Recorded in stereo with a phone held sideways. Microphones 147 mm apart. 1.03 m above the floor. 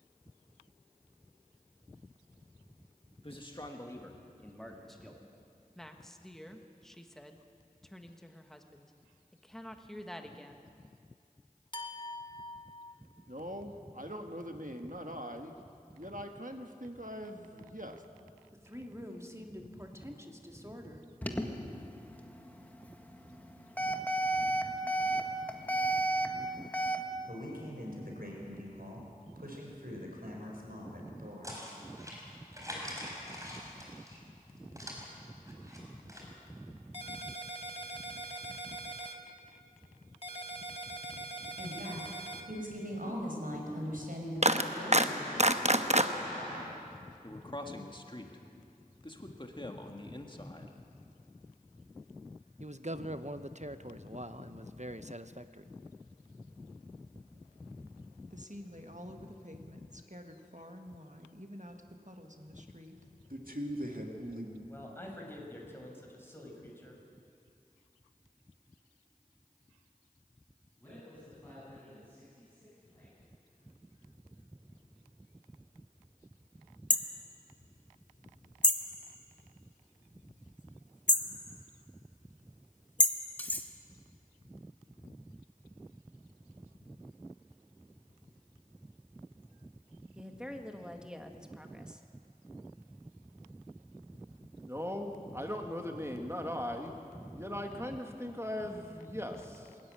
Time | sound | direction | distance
3.2 | a man speaking | 40° left (ahead or behind) | 1.6 m
5.8 | a woman speaking | 5° left (ahead or behind) | 1.5 m
11.7 | a clink | 35° left (ahead or behind) | 1.6 m
13.3 | a man speaking | 60° right (ahead or behind) | 1.3 m
18.5 | a woman speaking | 20° right (ahead or behind) | 2 m
21.2 | an alarm | 10° left (ahead or behind) | 1.6 m
27.3 | a man speaking | 80° right | 5.5 m
31.4 | knocking | 20° right (ahead or behind) | 4.5 m
36.9 | a ringtone | 40° left (ahead or behind) | 1.6 m
41.6 | a woman speaking | 65° right (ahead or behind) | 5.5 m
44.4 | a clap | 50° right (ahead or behind) | 0.9 m
47.2 | a man speaking | 30° left (ahead or behind) | 1.9 m
52.6 | a man speaking | 50° right (ahead or behind) | 0.8 m
58.3 | a woman speaking | 55° right (ahead or behind) | 1.6 m
63.3 | a man speaking | 70° right (ahead or behind) | 2.5 m
64.7 | a man speaking | 15° left (ahead or behind) | 4.5 m
70.8 | a man speaking | 10° left (ahead or behind) | 9 m
76.9 | hammering | 55° left (ahead or behind) | 1.1 m
83.4 | cutlery clinking | 10° left (ahead or behind) | 1.2 m
90.2 | a woman speaking | 5° right (ahead or behind) | 1.8 m
94.7 | a man speaking | 15° right (ahead or behind) | 1.8 m